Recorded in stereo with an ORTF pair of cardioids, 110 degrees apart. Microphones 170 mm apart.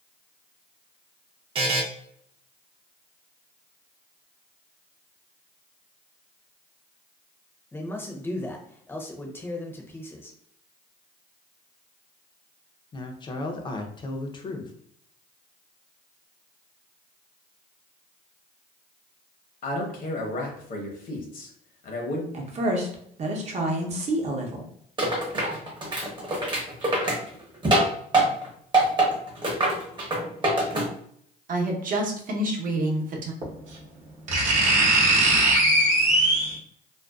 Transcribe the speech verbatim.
They mustn't do that, else it would tear them to pieces. Now, child, I tell the truth. I don't care a rap for your feasts, and I wouldn't. At first, let us try and see a little. I had just finished reading the. T-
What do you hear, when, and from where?
1.6 s a buzzer: 35° right, 0.6 m
7.7 s a man speaking: 15° left, 0.7 m
12.9 s a woman speaking: 30° left, 0.5 m
19.6 s a man speaking: 55° left, 0.9 m
22.3 s a woman speaking: 40° right, 0.8 m
25.0 s a rattle: 25° right, 0.9 m
31.5 s a woman speaking: 55° right, 0.8 m
33.4 s writing: 45° right, 0.9 m